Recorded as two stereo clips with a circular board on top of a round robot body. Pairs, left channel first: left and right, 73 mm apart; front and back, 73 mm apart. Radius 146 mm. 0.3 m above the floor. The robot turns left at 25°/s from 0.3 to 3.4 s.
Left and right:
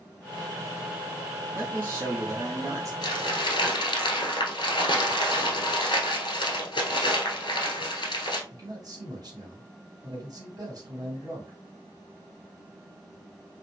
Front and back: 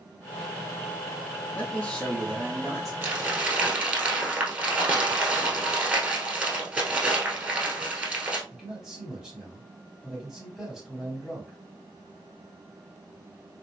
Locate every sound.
1.6 s a man speaking: 55° right, 1.0 m; by 2.9 s 90° right, 1.0 m
3.0 s crumpling: 115° left, 1.2 m; by 8.4 s 105° left, 1.2 m
8.5 s a man speaking: 85° right, 2.0 m